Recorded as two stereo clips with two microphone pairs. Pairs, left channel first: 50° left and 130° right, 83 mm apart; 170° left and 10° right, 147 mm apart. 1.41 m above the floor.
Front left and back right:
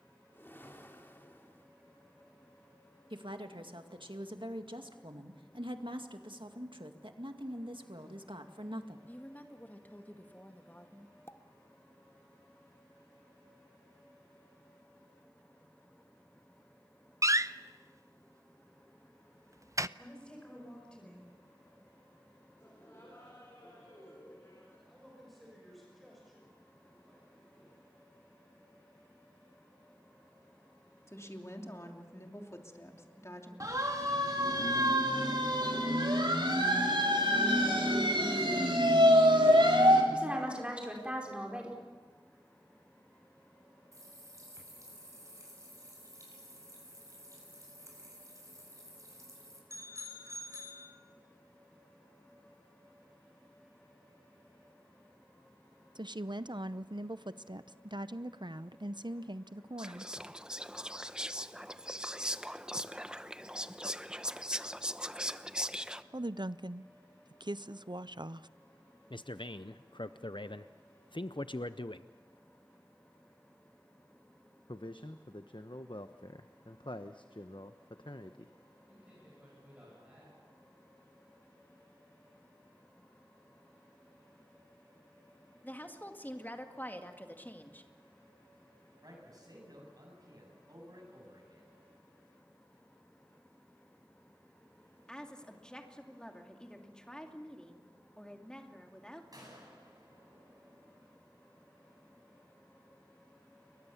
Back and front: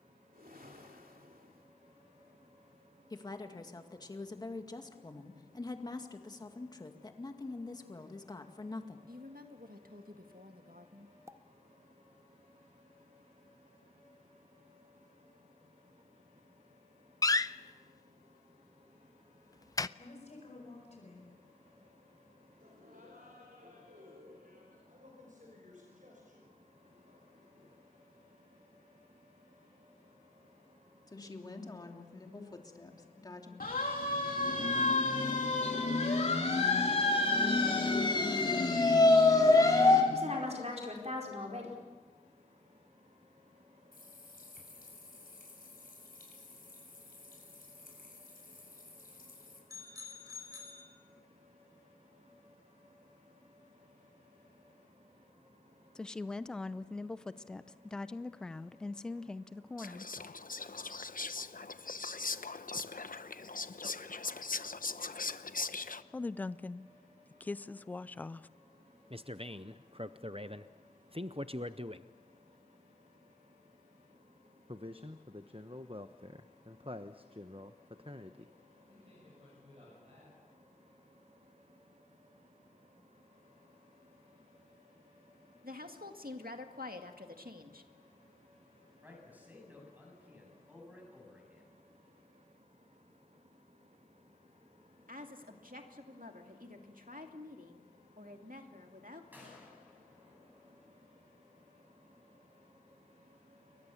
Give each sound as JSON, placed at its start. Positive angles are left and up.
{"t": 0.3, "sound": "a whoosh", "azimuth_deg": -10, "distance_m": 2.5}
{"t": 3.1, "sound": "a woman speaking", "azimuth_deg": -125, "distance_m": 2.0}
{"t": 9.1, "sound": "a woman speaking", "azimuth_deg": -15, "distance_m": 1.8}
{"t": 11.3, "sound": "a pop", "azimuth_deg": 40, "distance_m": 0.8}
{"t": 17.2, "sound": "a door slam", "azimuth_deg": -135, "distance_m": 0.5}
{"t": 20.0, "sound": "a woman speaking", "azimuth_deg": 130, "distance_m": 5.0}
{"t": 22.6, "sound": "laughter", "azimuth_deg": -5, "distance_m": 4.5}
{"t": 24.9, "sound": "a man speaking", "azimuth_deg": -35, "distance_m": 6.0}
{"t": 31.1, "sound": "a woman speaking", "azimuth_deg": 105, "distance_m": 3.0}
{"t": 33.6, "sound": "a siren", "azimuth_deg": -175, "distance_m": 3.0}
{"t": 40.1, "sound": "a woman speaking", "azimuth_deg": -50, "distance_m": 4.5}
{"t": 43.9, "sound": "a running tap", "azimuth_deg": -175, "distance_m": 6.0}
{"t": 49.7, "sound": "a bicycle bell", "azimuth_deg": -75, "distance_m": 5.0}
{"t": 56.0, "sound": "a woman speaking", "azimuth_deg": -105, "distance_m": 0.6}
{"t": 59.8, "sound": "whispering", "azimuth_deg": 150, "distance_m": 0.9}
{"t": 66.1, "sound": "a woman speaking", "azimuth_deg": -110, "distance_m": 0.5}
{"t": 69.1, "sound": "a man speaking", "azimuth_deg": 40, "distance_m": 0.6}
{"t": 74.7, "sound": "a man speaking", "azimuth_deg": 40, "distance_m": 0.8}
{"t": 78.9, "sound": "a man speaking", "azimuth_deg": -55, "distance_m": 9.0}
{"t": 85.6, "sound": "a woman speaking", "azimuth_deg": -15, "distance_m": 2.0}
{"t": 89.0, "sound": "a man speaking", "azimuth_deg": -90, "distance_m": 8.0}
{"t": 95.1, "sound": "a woman speaking", "azimuth_deg": -30, "distance_m": 2.5}
{"t": 99.3, "sound": "a gunshot", "azimuth_deg": -85, "distance_m": 9.5}